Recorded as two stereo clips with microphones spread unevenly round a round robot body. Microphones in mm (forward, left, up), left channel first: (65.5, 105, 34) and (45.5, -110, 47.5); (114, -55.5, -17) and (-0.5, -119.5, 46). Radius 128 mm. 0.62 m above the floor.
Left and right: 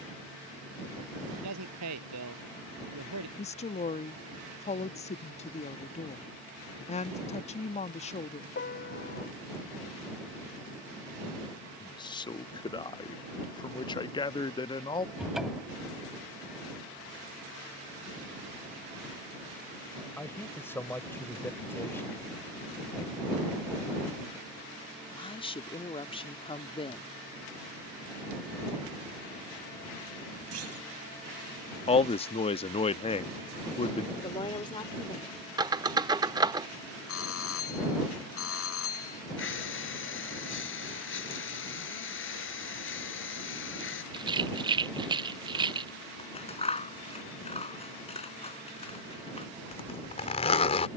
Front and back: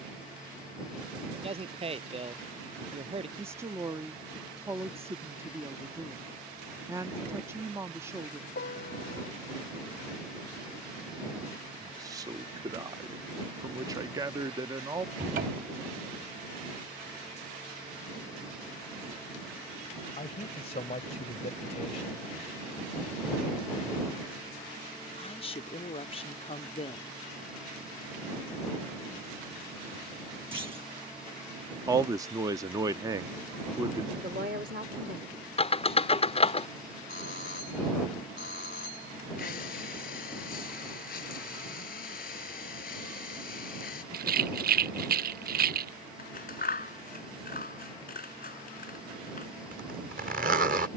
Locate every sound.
1.3 s a man speaking: 110° right
3.4 s a woman speaking: 110° left
8.6 s a piano: 40° left
11.8 s a man speaking: 115° left
15.2 s a cupboard door: 175° left
20.2 s a man speaking: 5° left
25.1 s a woman speaking: 20° left
30.5 s a clunk: 95° right
31.9 s a man speaking: 115° left
34.2 s a woman speaking: 155° left
35.6 s a squeak: 25° right
37.1 s a doorbell: 65° left
39.4 s breathing: 55° left
44.1 s a rattle: 170° right
46.2 s scissors: 20° left
49.7 s a zipper: 150° left